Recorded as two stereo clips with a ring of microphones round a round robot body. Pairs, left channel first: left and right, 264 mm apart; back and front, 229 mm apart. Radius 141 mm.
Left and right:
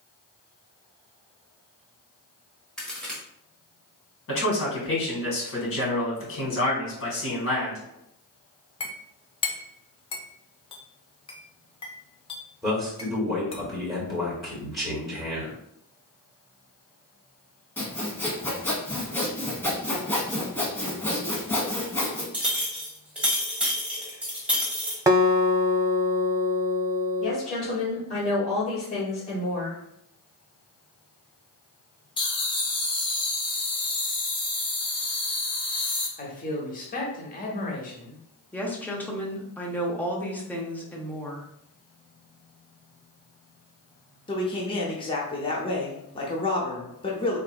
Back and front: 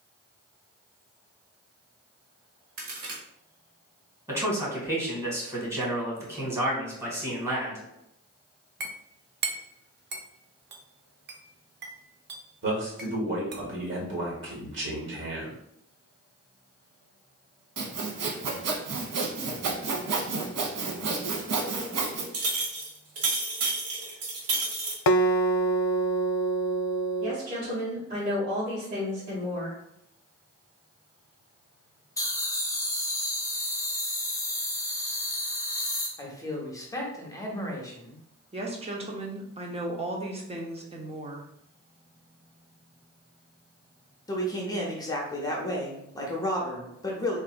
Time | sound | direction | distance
2.8 | a crack | 5° left | 1.1 m
4.3 | a man speaking | 75° left | 1.9 m
8.8 | a clink | 25° left | 0.6 m
12.6 | a man speaking | straight ahead | 1.6 m
17.8 | sawing | 10° left | 0.9 m
22.3 | a clink | 5° right | 1.2 m
25.1 | a guitar | 170° right | 0.7 m
27.2 | a woman speaking | 30° left | 1.9 m
32.2 | laughter | 130° left | 0.9 m
36.2 | a man speaking | 115° left | 0.9 m
38.5 | a woman speaking | 15° left | 0.8 m
44.3 | a man speaking | 130° left | 0.8 m